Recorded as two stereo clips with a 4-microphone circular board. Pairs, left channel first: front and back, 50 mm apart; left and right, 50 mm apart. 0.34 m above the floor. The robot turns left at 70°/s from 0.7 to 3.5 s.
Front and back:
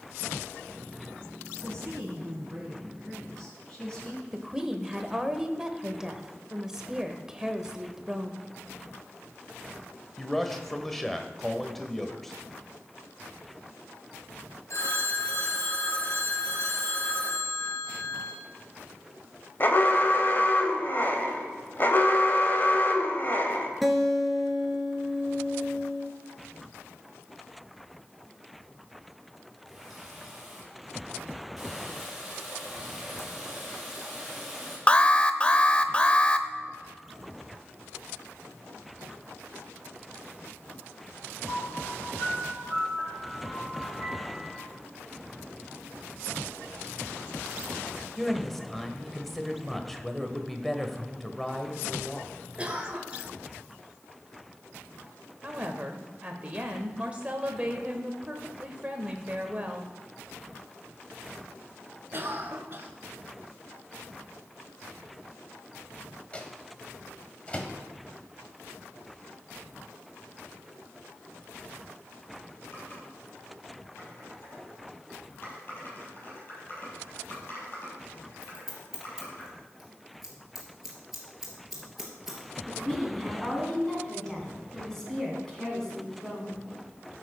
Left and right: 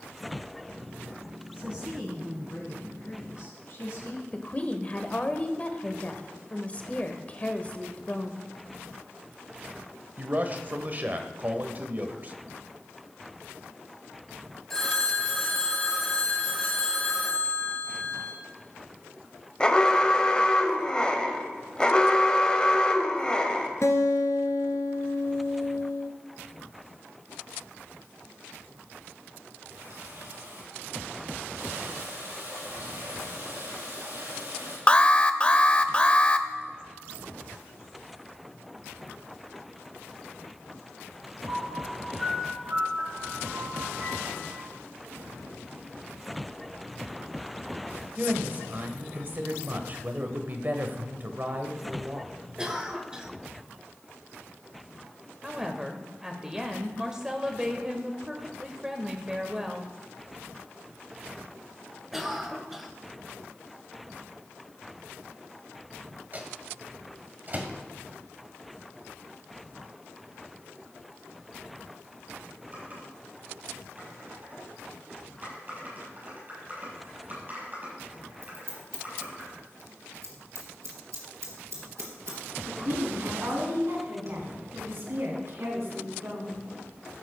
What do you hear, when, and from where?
1.5 s a woman speaking: 150° right, 3 m; by 4.2 s 75° left, 3 m
4.3 s a woman speaking: 115° left, 1.0 m
10.2 s a man speaking: 80° right, 1.1 m
14.7 s a phone ringing: 10° left, 4.5 m
19.6 s an alarm: 25° left, 1.2 m
23.8 s a guitar: 95° left, 1.6 m
29.7 s a running tap: 85° right, 5.5 m
34.9 s an alarm: 50° left, 0.7 m
41.5 s a piano: 60° right, 5 m
48.2 s a woman speaking: 85° right, 1.1 m
52.6 s a cough: 145° right, 1.2 m
55.4 s a woman speaking: 150° right, 1.0 m
62.1 s a cough: 170° right, 1.4 m
66.3 s a microwave: 55° right, 1.6 m
72.7 s typing on a keyboard: 40° right, 6.5 m
78.4 s scissors: 95° right, 3 m
82.7 s a woman speaking: 75° right, 3 m